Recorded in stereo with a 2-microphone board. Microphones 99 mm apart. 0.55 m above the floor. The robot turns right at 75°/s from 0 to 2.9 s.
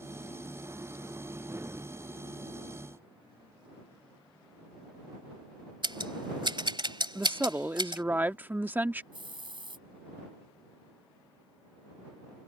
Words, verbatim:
The subtle is derived from the sensual.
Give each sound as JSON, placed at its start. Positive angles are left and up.
{"t": 5.8, "sound": "scissors", "side_deg": -55}
{"t": 7.2, "sound": "a woman speaking", "side_deg": -20}
{"t": 9.1, "sound": "a hiss", "side_deg": -55}